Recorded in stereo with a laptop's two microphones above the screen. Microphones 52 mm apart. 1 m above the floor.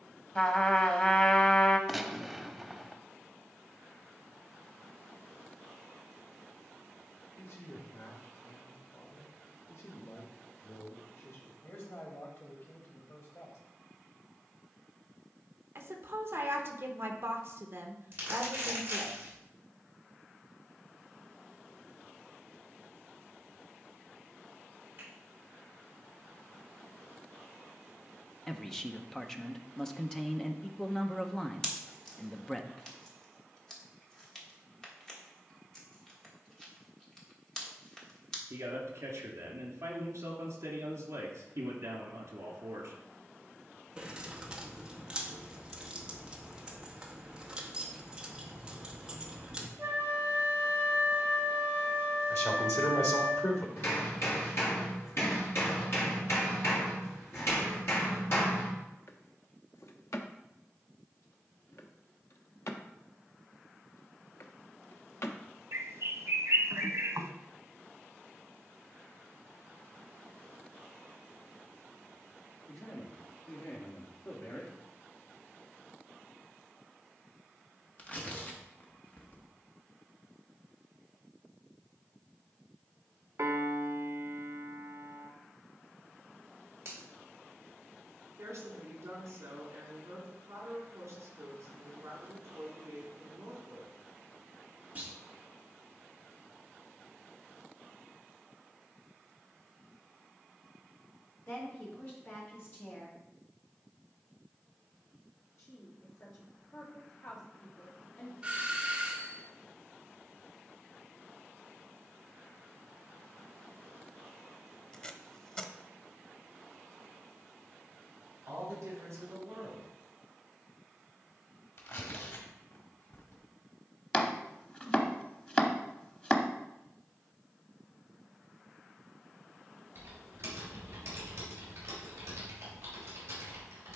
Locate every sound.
0.3 s a trumpet: 25° left (ahead or behind), 1.0 m
1.9 s a gunshot: centre (ahead or behind), 0.7 m
7.3 s a man speaking: 60° left (ahead or behind), 1.4 m
11.6 s a man speaking: 70° left (ahead or behind), 2.5 m
15.8 s a woman speaking: 50° right (ahead or behind), 1.0 m
18.1 s crumpling: 40° right (ahead or behind), 2.5 m
25.0 s a finger snap: 45° right (ahead or behind), 4 m
28.5 s a man speaking: 10° left (ahead or behind), 0.6 m
31.6 s a pop: 10° left (ahead or behind), 1.3 m
38.5 s a man speaking: 75° right (ahead or behind), 2 m
44.0 s keys jangling: 20° right (ahead or behind), 0.8 m
49.8 s a flute: 35° right (ahead or behind), 1.7 m
52.3 s a man speaking: 75° left (ahead or behind), 1.8 m
53.8 s hammering: 60° left (ahead or behind), 1.9 m
59.1 s a drawer: 60° left (ahead or behind), 0.6 m
65.7 s a bird: 70° right (ahead or behind), 0.8 m
72.7 s a man speaking: 65° left (ahead or behind), 2 m
78.0 s tearing paper: 30° left (ahead or behind), 0.9 m
83.4 s a piano: 65° right (ahead or behind), 0.8 m
86.8 s a finger snap: 55° right (ahead or behind), 2 m
88.4 s a woman speaking: 65° right (ahead or behind), 3 m
95.0 s a clunk: 30° right (ahead or behind), 1.6 m
101.5 s a woman speaking: 40° left (ahead or behind), 2 m
105.6 s a woman speaking: 70° left (ahead or behind), 3.5 m
108.4 s a doorbell: 25° right (ahead or behind), 1.1 m
114.9 s tape being pulled: 20° left (ahead or behind), 0.9 m
118.5 s a man speaking: 60° right (ahead or behind), 4 m
121.8 s tearing paper: 65° left (ahead or behind), 1.8 m
124.1 s chopping: 25° left (ahead or behind), 0.9 m
129.9 s typing on a keyboard: 55° right (ahead or behind), 3.5 m